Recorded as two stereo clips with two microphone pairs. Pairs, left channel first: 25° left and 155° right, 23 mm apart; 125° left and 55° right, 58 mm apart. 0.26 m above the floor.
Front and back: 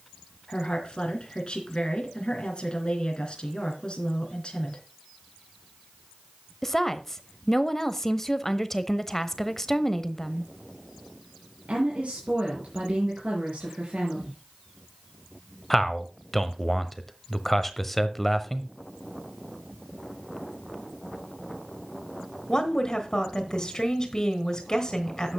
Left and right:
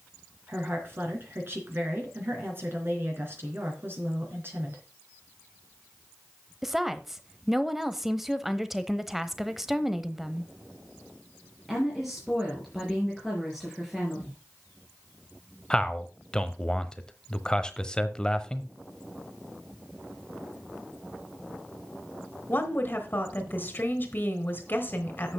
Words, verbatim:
Her heart fluttered, her cheek varied, and her answer to Lady Augusta York was low and timid. Besides, no one else seems to have undertaken the task of exterminating them. Emma is spoiled by being the cleverest of her family. Owl, don't want it, Lukashka said, laughing. One would have thought that this strange being was guessing at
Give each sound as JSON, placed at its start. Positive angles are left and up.
{"t": 0.5, "sound": "a woman speaking", "azimuth_deg": -15, "distance_m": 3.5}
{"t": 6.6, "sound": "a woman speaking", "azimuth_deg": 15, "distance_m": 0.9}
{"t": 11.7, "sound": "a woman speaking", "azimuth_deg": -145, "distance_m": 4.5}
{"t": 15.7, "sound": "a man speaking", "azimuth_deg": 85, "distance_m": 1.1}
{"t": 22.5, "sound": "a woman speaking", "azimuth_deg": 80, "distance_m": 2.5}